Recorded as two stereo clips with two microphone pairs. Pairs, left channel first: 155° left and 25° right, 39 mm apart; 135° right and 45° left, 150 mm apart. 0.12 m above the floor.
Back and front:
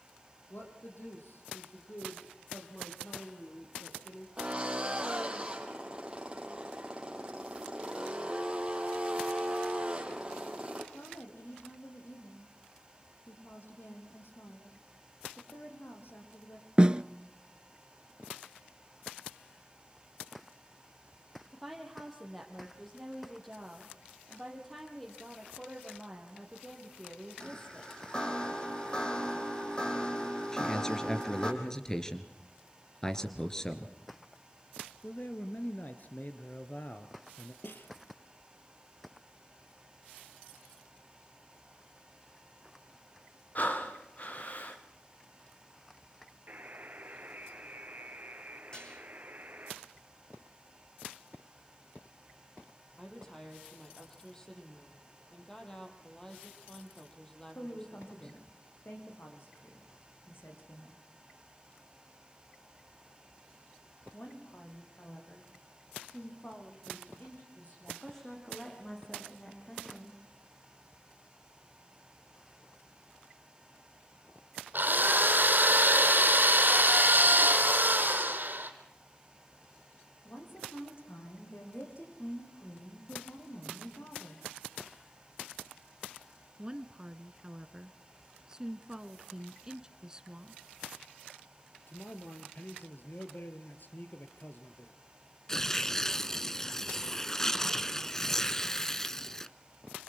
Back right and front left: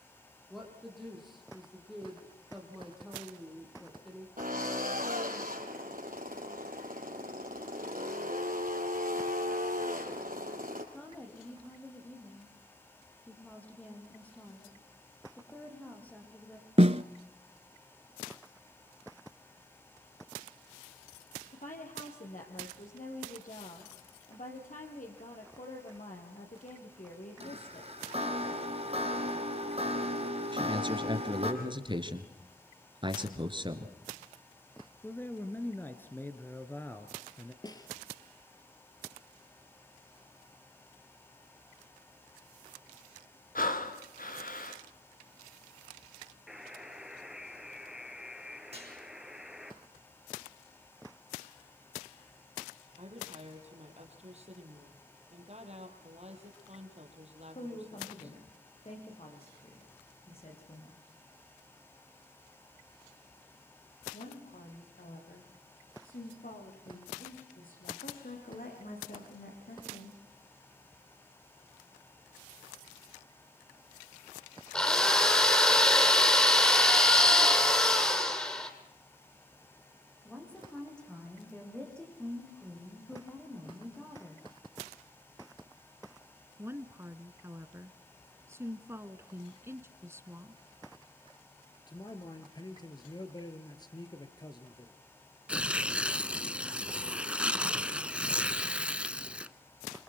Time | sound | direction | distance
0.5 | a woman speaking | 135° left | 5.5 m
4.4 | a drill | 40° left | 4.5 m
10.9 | a woman speaking | 145° left | 5.5 m
16.8 | a snare drum | 30° left | 0.6 m
21.5 | a woman speaking | 115° right | 5 m
27.4 | a chime | 90° left | 4.5 m
30.5 | a man speaking | 85° left | 2.5 m
35.0 | a man speaking | 155° left | 1.6 m
37.6 | a snare drum | 165° left | 2.5 m
43.5 | breathing | 155° right | 3 m
46.5 | a buzzer | 45° right | 2.5 m
48.7 | dishes clattering | 90° left | 4.5 m
53.0 | a woman speaking | 85° left | 4.5 m
57.5 | a woman speaking | 175° left | 7.5 m
64.1 | a woman speaking | 155° right | 8 m
68.0 | a woman speaking | 130° right | 7 m
74.7 | a drill | 55° right | 4 m
80.2 | a woman speaking | 140° left | 8.5 m
86.6 | a woman speaking | 5° left | 1.1 m
91.9 | a man speaking | 170° left | 2.5 m
95.5 | tearing paper | 110° left | 0.9 m